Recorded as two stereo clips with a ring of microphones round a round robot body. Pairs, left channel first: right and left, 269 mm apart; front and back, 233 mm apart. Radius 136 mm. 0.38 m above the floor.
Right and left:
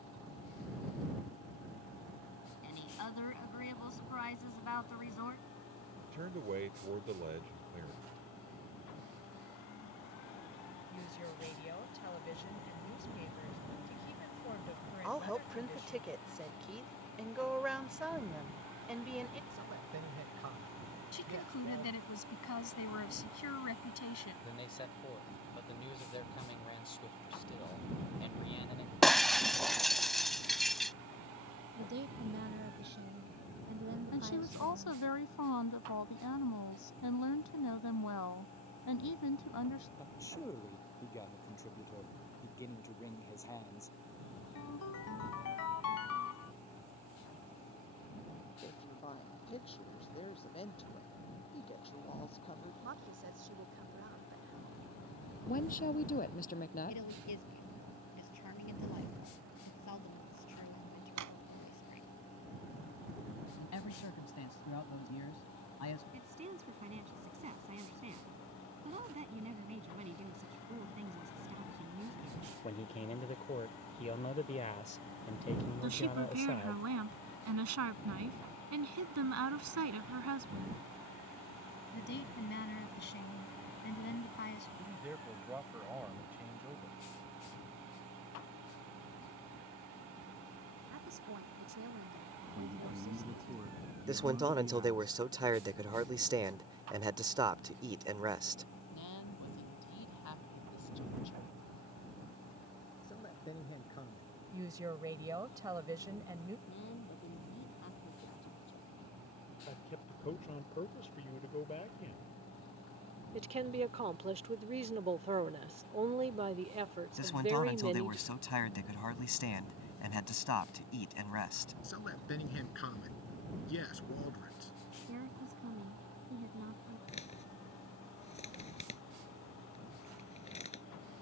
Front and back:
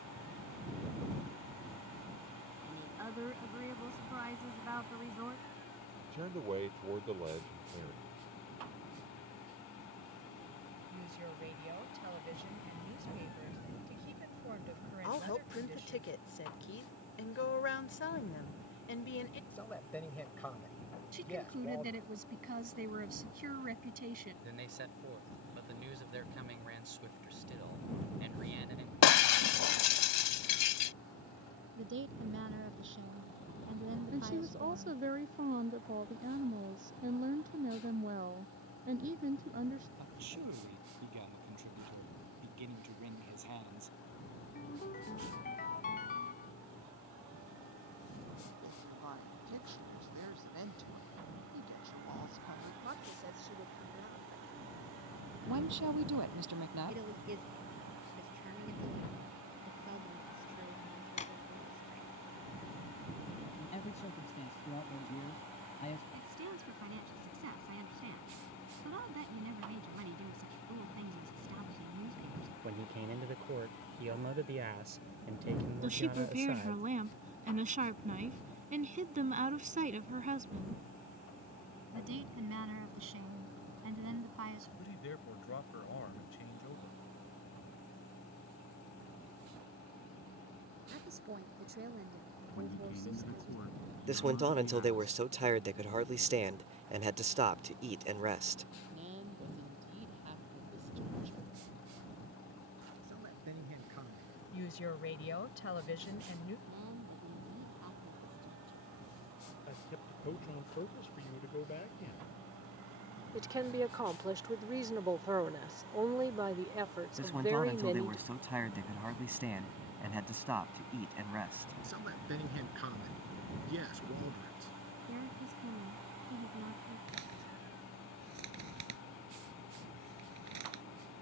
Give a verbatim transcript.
Any other agreeable surprises about the resort? He turned away toward the ledge and clearing. Use your radio, television, and newspapers to keep informed of current I'll help print the tickets, said Keith, and go around selling them, and be an... So let Benny hit comment. She yes, concluded well, that it was because they were of secure reputation. Then they set forth, but the news of their coming ran swifter still, and Rhiannon and... The date and manner of the shame, and then the And she was also very fond of all the animals, and learned to know them well, and even to understand... But surely, began the contributor, beginning to wring his hands. If you buy pictures, there's an end to it. You get your walls covered. Marcus said she would come down. When shall we do it, Mister McNutt? Italy is as charming and delicious, and seldom less true than winter in the spring. In every circumstance throughout one's years, I have... It stands for financial success, I understand. But I'll bet you never made your money doing such fool things as establishing newspapers. When he came into the court, he unloaded the ass, and taking Luciana aside... She prepared her lamp and a sharp knife, and hid them out of sight of her husband. The date and manner of the shame, and then the pious... Kitty therefore dropped her arm and changed over. At this point, the trail ended. The horses... This went on until they were so tired they could hardly stand, and had to stop to eat and rest. Nan was indeed happy at this juncture. So let Benny Hinn comment. Use your radio, television, and new... Nan was indeed happy at this juncture. I've kept the coach on purpose for you to go back in. It can be accomplished with reasonable thoroughness, only by the efforts this of very many... This went on until they were so tired they could hardly stand, and had to stop to eat and rest. So let Benny Hinn comment. Yes, Waldron's. Eric is coming. He has not heard.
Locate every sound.
2.6 s a woman speaking: 100° right
6.0 s a man speaking: 125° left
10.9 s a woman speaking: 135° right
15.0 s a woman speaking: 5° left
19.5 s a man speaking: 80° left
21.1 s a woman speaking: 120° right
24.4 s a man speaking: 155° right
29.0 s breaking glass: straight ahead
31.8 s a woman speaking: 145° left
34.1 s a woman speaking: 115° right
40.0 s a man speaking: 170° right
44.5 s a ringtone: 60° right
48.6 s a woman speaking: 160° right
52.8 s a woman speaking: 140° left
55.5 s a woman speaking: 150° right
56.9 s a woman speaking: 120° right
61.2 s a drawer: 60° left
63.6 s a man speaking: 65° right
66.1 s a woman speaking: 155° left
72.6 s a man speaking: 145° right
75.8 s a woman speaking: 125° left
81.9 s a woman speaking: 140° right
84.8 s a man speaking: 5° left
90.9 s a woman speaking: 130° left
92.5 s a man speaking: 15° left
94.1 s a man speaking: 150° left
98.9 s a woman speaking: 115° right
103.0 s a man speaking: 165° right
104.5 s a woman speaking: 15° left
106.7 s a woman speaking: 140° right
109.7 s a man speaking: 35° right
113.3 s a woman speaking: 125° left
117.2 s a man speaking: 95° right
121.8 s a man speaking: 135° right
125.1 s a woman speaking: 140° left
127.1 s a man speaking: 155° right